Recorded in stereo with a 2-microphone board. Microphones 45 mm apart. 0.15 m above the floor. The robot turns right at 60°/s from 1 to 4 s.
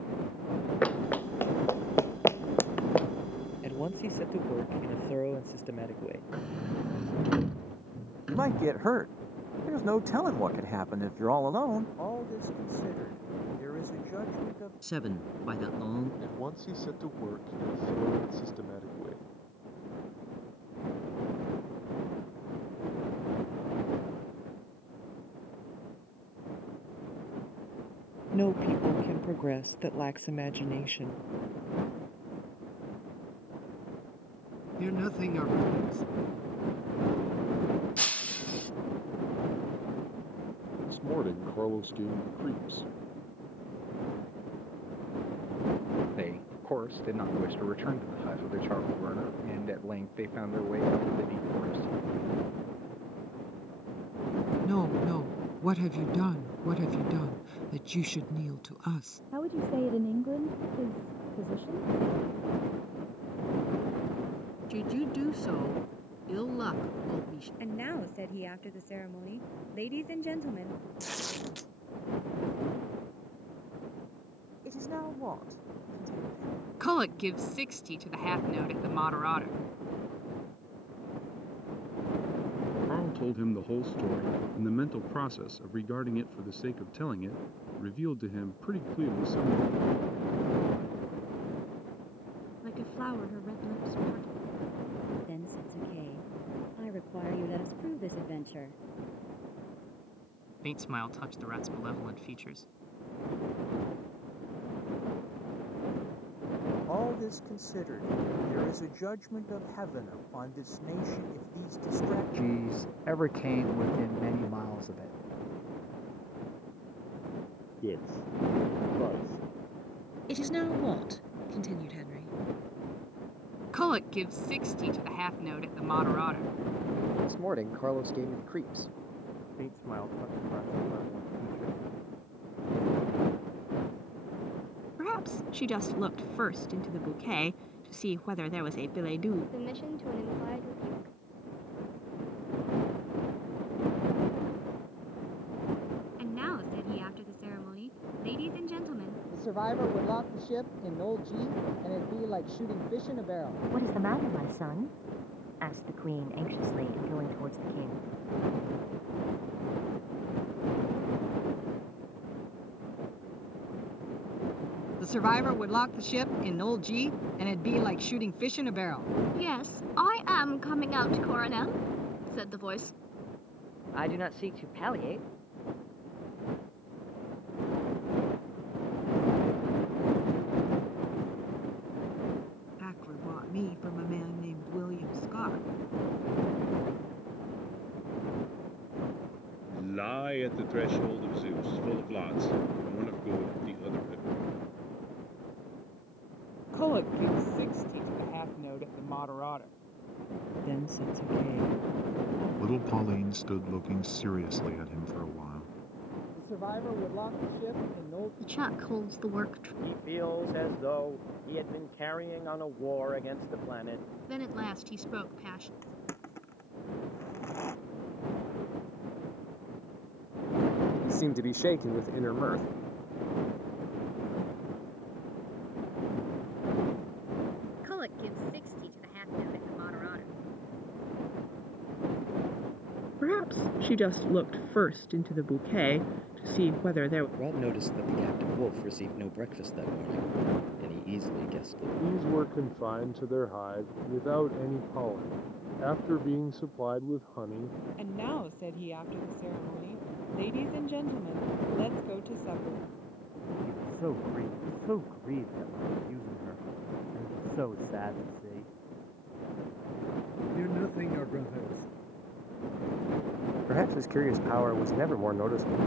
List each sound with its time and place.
0.8 s running footsteps: 30° left (ahead or behind); by 3.1 s 25° left (ahead or behind)
3.6 s a man speaking: 35° left (ahead or behind); by 6.2 s 55° left (ahead or behind)
6.3 s a sliding door: 20° right (ahead or behind)
8.3 s a man speaking: 65° right (ahead or behind)
12.0 s a man speaking: 55° left (ahead or behind)
14.8 s a man speaking: 10° left (ahead or behind)
16.2 s a man speaking: 25° left (ahead or behind)
28.3 s a woman speaking: 40° left (ahead or behind)
34.8 s a man speaking: 20° left (ahead or behind)
38.0 s breaking glass: 30° left (ahead or behind)
40.9 s a man speaking: 45° left (ahead or behind)
46.2 s a man speaking: 40° right (ahead or behind)
54.6 s a woman speaking: 5° right (ahead or behind)
59.3 s a woman speaking: 40° right (ahead or behind)
64.7 s a woman speaking: 10° left (ahead or behind)
67.6 s a woman speaking: 55° left (ahead or behind)
71.0 s tearing paper: centre (ahead or behind)
74.7 s a woman speaking: 65° right (ahead or behind)
76.8 s a woman speaking: 5° right (ahead or behind)
82.9 s a man speaking: 20° left (ahead or behind)
92.6 s a woman speaking: 35° left (ahead or behind)
95.3 s a woman speaking: 45° left (ahead or behind)
100.6 s a man speaking: 10° left (ahead or behind)
106.9 s a man speaking: 80° left
112.3 s a man speaking: 30° left (ahead or behind)
117.8 s a man speaking: 70° left (ahead or behind)
120.3 s a woman speaking: 5° left (ahead or behind)
123.7 s a woman speaking: 15° right (ahead or behind)
127.2 s a man speaking: 35° right (ahead or behind)
129.6 s a man speaking: 70° left (ahead or behind)
135.0 s a woman speaking: 20° left (ahead or behind)
139.5 s a woman speaking: 10° left (ahead or behind)
146.2 s a woman speaking: 35° right (ahead or behind)
149.3 s a woman speaking: 20° left (ahead or behind)
153.7 s a woman speaking: 55° right (ahead or behind)
165.0 s a woman speaking: 30° left (ahead or behind)
169.3 s a woman speaking: 35° left (ahead or behind)
173.9 s a man speaking: 20° left (ahead or behind)
182.8 s a woman speaking: 25° left (ahead or behind)
189.7 s a man speaking: 10° right (ahead or behind)
196.7 s a woman speaking: 70° left (ahead or behind)
200.7 s a woman speaking: 60° left (ahead or behind)
202.6 s a man speaking: 20° left (ahead or behind)
206.3 s a woman speaking: 60° left (ahead or behind)
208.4 s a woman speaking: 30° right (ahead or behind)
209.8 s a man speaking: 75° left (ahead or behind)
214.3 s a woman speaking: 20° right (ahead or behind)
215.8 s crushing: 70° left (ahead or behind)
221.0 s a man speaking: 60° left (ahead or behind)
227.8 s a woman speaking: 50° right (ahead or behind)
233.2 s a woman speaking: 35° left (ahead or behind)
237.4 s a man speaking: 25° right (ahead or behind)
242.0 s a man speaking: 10° left (ahead or behind)
248.0 s a woman speaking: 45° left (ahead or behind)
253.7 s a man speaking: 40° right (ahead or behind)
260.6 s a man speaking: 50° left (ahead or behind)
263.7 s a man speaking: 75° right (ahead or behind)